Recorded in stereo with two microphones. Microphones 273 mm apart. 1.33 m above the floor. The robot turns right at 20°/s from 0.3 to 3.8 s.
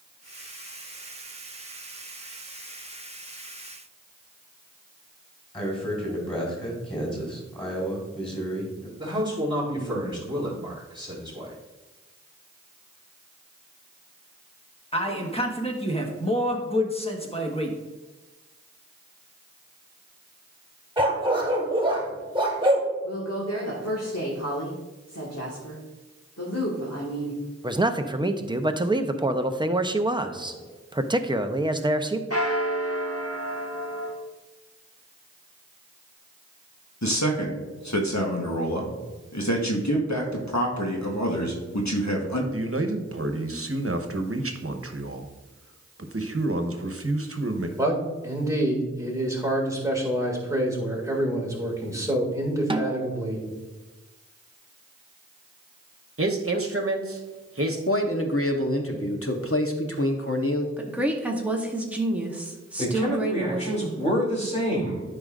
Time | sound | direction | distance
5.5 | a man speaking | 20° left (ahead or behind) | 4 m
9.0 | a man speaking | 15° right (ahead or behind) | 3 m
14.9 | a man speaking | 20° left (ahead or behind) | 1.3 m
21.0 | a dog barking | 15° right (ahead or behind) | 1.4 m
23.0 | a woman speaking | 65° left (ahead or behind) | 1.6 m
27.6 | a man speaking | 15° right (ahead or behind) | 0.6 m
32.3 | a bell | 60° left (ahead or behind) | 1.4 m
37.0 | a man speaking | 85° left | 1.2 m
42.5 | a man speaking | 55° right (ahead or behind) | 0.9 m
47.8 | a man speaking | 10° right (ahead or behind) | 2 m
52.7 | a snare drum | 20° right (ahead or behind) | 0.5 m
56.2 | a man speaking | 55° right (ahead or behind) | 0.9 m
57.9 | a man speaking | 55° left (ahead or behind) | 0.8 m
60.8 | a woman speaking | 5° right (ahead or behind) | 0.9 m
62.8 | a man speaking | 25° left (ahead or behind) | 2.5 m